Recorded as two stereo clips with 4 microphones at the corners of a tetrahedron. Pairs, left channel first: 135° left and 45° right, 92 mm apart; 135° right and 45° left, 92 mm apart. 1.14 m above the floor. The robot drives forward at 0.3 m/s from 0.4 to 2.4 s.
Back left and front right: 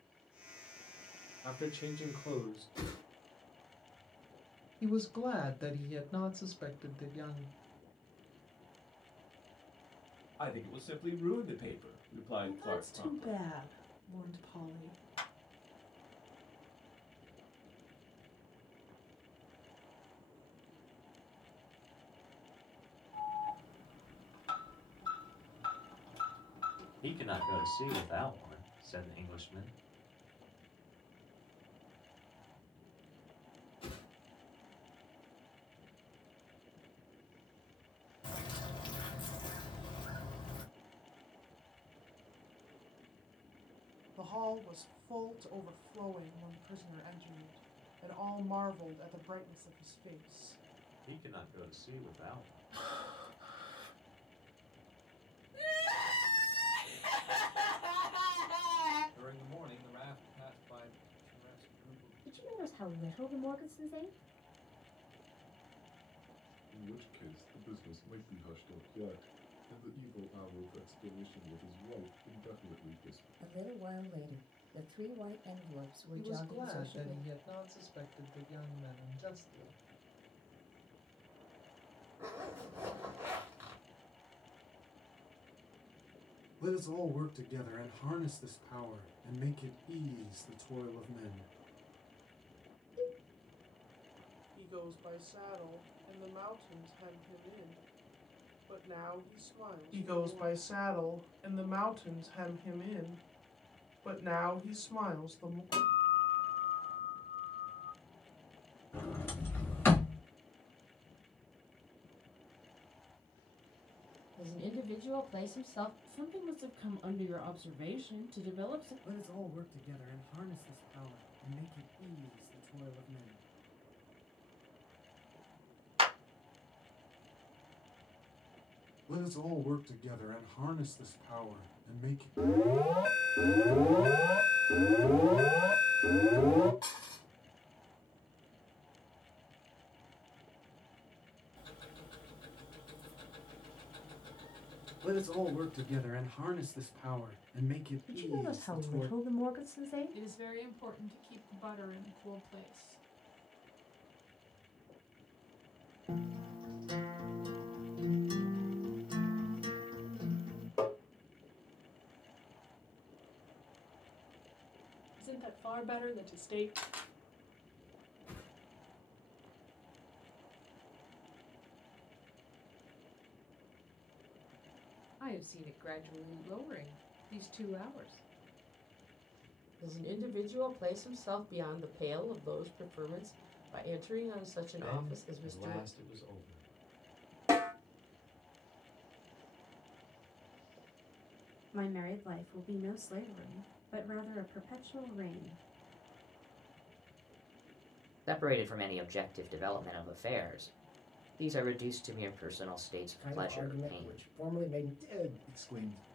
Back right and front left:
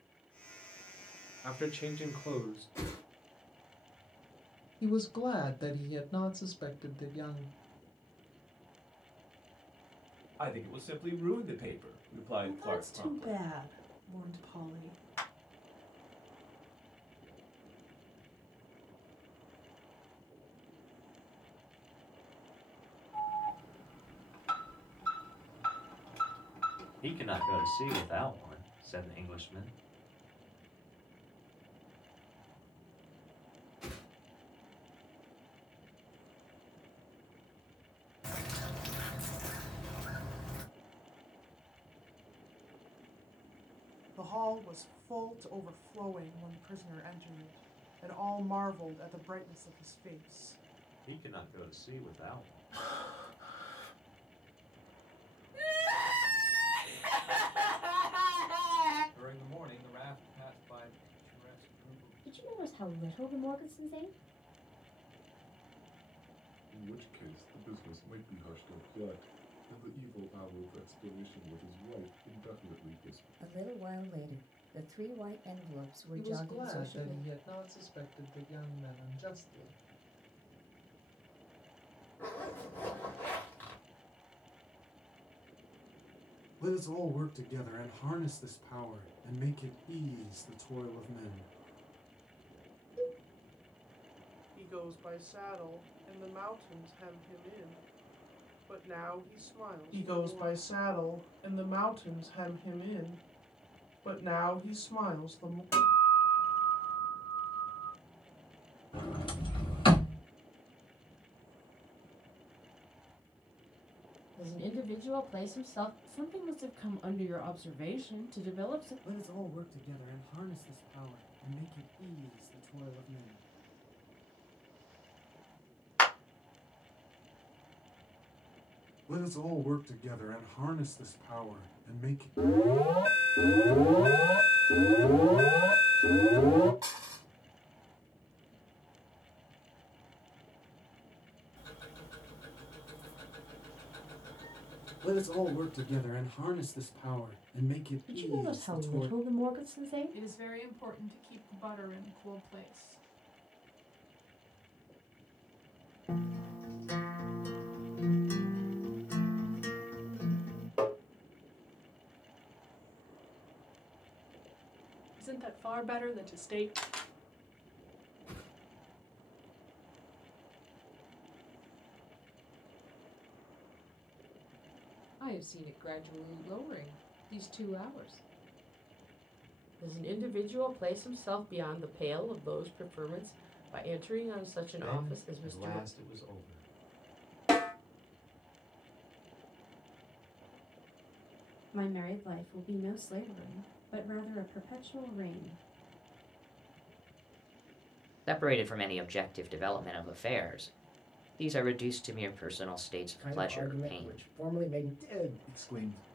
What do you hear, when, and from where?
1.4 s a man speaking: 145° left, 0.7 m; by 2.6 s 160° left, 0.9 m
2.8 s a whoosh: 165° left, 0.9 m
4.8 s a woman speaking: 150° right, 0.5 m
10.4 s a man speaking: 110° left, 1.2 m
12.4 s a woman speaking: 100° left, 1.0 m
15.2 s a clap: 160° left, 1.1 m
23.1 s an alarm: 155° left, 1.8 m
27.0 s a man speaking: 155° left, 1.0 m
33.8 s a whoosh: 130° left, 0.7 m
38.2 s a bird: 140° left, 0.7 m
44.2 s a woman speaking: 20° right, 0.7 m
51.1 s a man speaking: 85° right, 0.8 m
52.7 s breathing: 75° right, 1.0 m
55.5 s crying: 120° left, 0.8 m
59.1 s a man speaking: 170° left, 1.5 m
62.2 s a woman speaking: 165° right, 1.2 m
66.7 s a man speaking: 160° left, 1.4 m
73.4 s a woman speaking: 10° right, 0.5 m
76.2 s a woman speaking: 175° left, 1.2 m
82.2 s a zipper: 85° right, 1.0 m
86.6 s a man speaking: 175° left, 1.5 m
93.0 s a cowbell: 35° right, 1.1 m
94.6 s a woman speaking: 30° right, 0.6 m
99.9 s a woman speaking: 135° right, 1.1 m
105.7 s a guitar: 165° left, 1.6 m
108.9 s a sliding door: 160° right, 1.2 m
114.4 s a woman speaking: 170° left, 1.5 m
116.1 s a woman speaking: 45° right, 0.9 m
119.0 s a man speaking: 155° right, 1.2 m
126.0 s a clap: 60° right, 0.6 m
129.1 s a man speaking: 160° left, 1.1 m
132.4 s an alarm: 135° right, 1.1 m
136.8 s dishes clattering: 95° left, 1.0 m
141.6 s ticking: 170° left, 1.5 m
145.0 s a man speaking: 125° right, 0.8 m
148.1 s a woman speaking: 75° left, 0.6 m
150.1 s a woman speaking: 160° left, 1.5 m
156.1 s a guitar: 70° right, 0.7 m
160.8 s tapping: 115° left, 1.0 m
165.2 s a woman speaking: 135° left, 0.7 m
166.8 s a camera shutter: 70° right, 0.5 m
168.3 s a whoosh: 175° right, 0.9 m
175.2 s a woman speaking: 155° right, 0.6 m
179.8 s a woman speaking: 20° right, 0.6 m
184.8 s a man speaking: 165° left, 1.3 m
187.5 s a snare drum: 40° right, 1.0 m
191.7 s a woman speaking: 165° right, 1.2 m
198.3 s a man speaking: 50° right, 0.5 m
203.2 s a man speaking: 145° left, 0.9 m
205.0 s a man speaking: 80° right, 0.6 m